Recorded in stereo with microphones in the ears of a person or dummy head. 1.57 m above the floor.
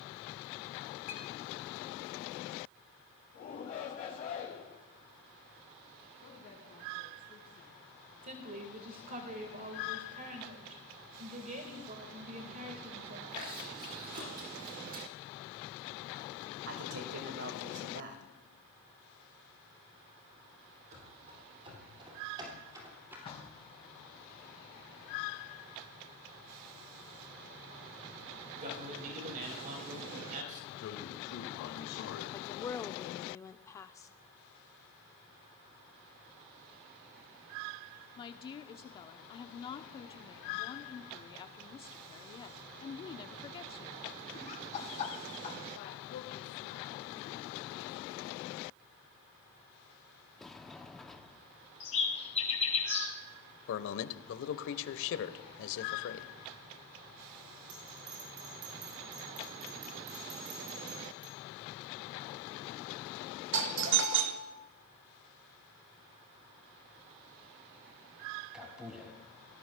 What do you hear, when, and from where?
1.1 s a clink: 40° left (ahead or behind), 0.7 m
3.3 s a shout: 45° left (ahead or behind), 2.5 m
6.2 s a woman speaking: 45° left (ahead or behind), 4 m
8.2 s a woman speaking: 40° right (ahead or behind), 1.7 m
13.3 s chewing: 40° right (ahead or behind), 2.0 m
16.7 s a man speaking: 60° right (ahead or behind), 1.9 m
20.9 s running footsteps: 45° right (ahead or behind), 3.5 m; by 23.1 s 15° right (ahead or behind), 3 m
23.2 s knocking: 35° left (ahead or behind), 3 m
28.6 s a man speaking: 45° right (ahead or behind), 2.5 m
30.7 s a man speaking: 80° left, 1.8 m
32.3 s a woman speaking: 20° left (ahead or behind), 0.5 m
38.2 s a woman speaking: 30° left (ahead or behind), 0.7 m
44.3 s laughter: 35° left (ahead or behind), 4.5 m
45.7 s a woman speaking: 60° left (ahead or behind), 4 m
50.4 s a sliding door: 5° left (ahead or behind), 0.6 m
51.8 s a bird: 40° left (ahead or behind), 1.7 m
53.7 s a man speaking: 70° left (ahead or behind), 1.1 m
57.7 s a bell: 30° right (ahead or behind), 7.5 m
63.5 s a doorbell: 65° right (ahead or behind), 0.9 m
68.5 s a man speaking: 5° right (ahead or behind), 1.8 m